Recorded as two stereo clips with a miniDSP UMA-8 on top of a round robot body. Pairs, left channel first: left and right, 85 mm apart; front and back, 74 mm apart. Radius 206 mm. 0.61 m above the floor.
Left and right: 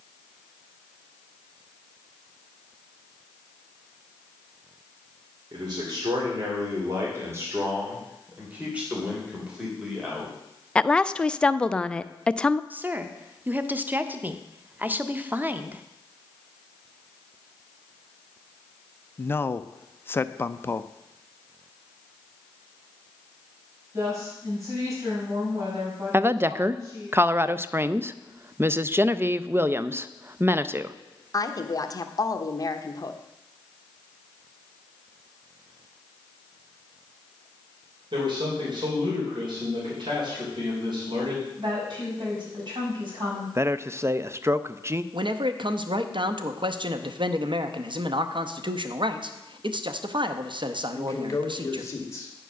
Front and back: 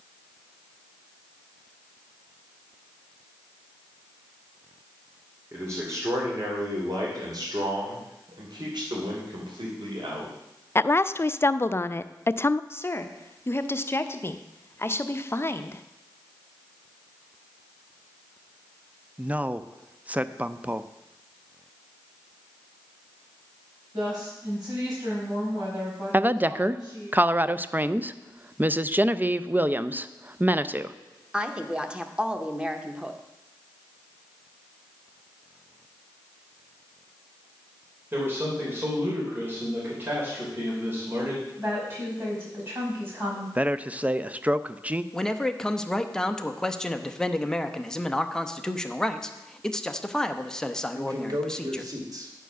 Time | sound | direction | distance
5.5 | a man speaking | 125° right | 2.5 m
10.8 | a woman speaking | 20° left | 0.5 m
12.7 | a woman speaking | 35° right | 0.9 m
19.2 | a man speaking | 130° left | 0.6 m
23.9 | a woman speaking | 140° right | 5 m
26.1 | a woman speaking | 130° right | 0.6 m
31.3 | a woman speaking | 110° left | 1.1 m
38.1 | a man speaking | 120° right | 3 m
41.6 | a woman speaking | 125° right | 5 m
43.5 | a man speaking | 120° right | 0.6 m
45.1 | a man speaking | 80° right | 0.9 m
50.9 | a man speaking | 145° left | 2 m